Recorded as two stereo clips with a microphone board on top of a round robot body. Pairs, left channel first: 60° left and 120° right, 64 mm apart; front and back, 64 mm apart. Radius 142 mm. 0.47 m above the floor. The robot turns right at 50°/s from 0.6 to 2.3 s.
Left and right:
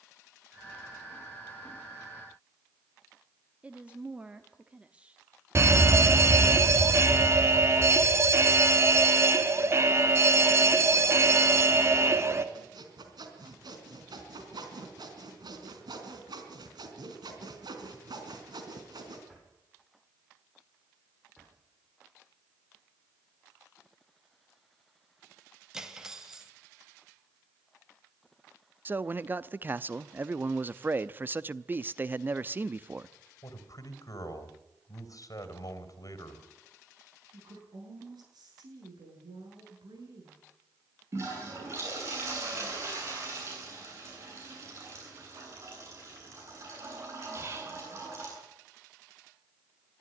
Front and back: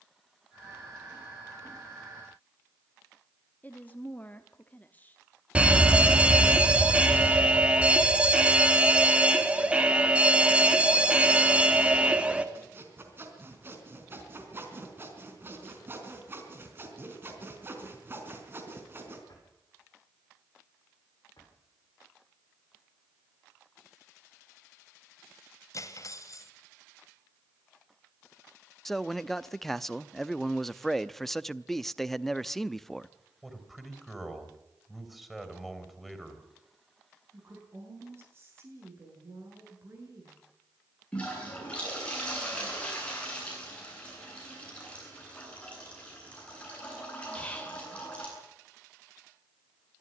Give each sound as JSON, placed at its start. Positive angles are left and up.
{"t": 3.6, "sound": "a woman speaking", "azimuth_deg": -55, "distance_m": 1.3}
{"t": 5.5, "sound": "a fire alarm", "azimuth_deg": -115, "distance_m": 2.5}
{"t": 12.6, "sound": "sawing", "azimuth_deg": -125, "distance_m": 4.0}
{"t": 19.3, "sound": "a drawer", "azimuth_deg": -35, "distance_m": 9.5}
{"t": 25.7, "sound": "cutlery clinking", "azimuth_deg": -35, "distance_m": 1.9}
{"t": 28.9, "sound": "a man speaking", "azimuth_deg": -85, "distance_m": 0.9}
{"t": 33.4, "sound": "a man speaking", "azimuth_deg": 95, "distance_m": 3.5}
{"t": 37.3, "sound": "a woman speaking", "azimuth_deg": -130, "distance_m": 9.5}
{"t": 41.1, "sound": "a toilet flushing", "azimuth_deg": -70, "distance_m": 9.0}
{"t": 47.4, "sound": "whispering", "azimuth_deg": -70, "distance_m": 5.0}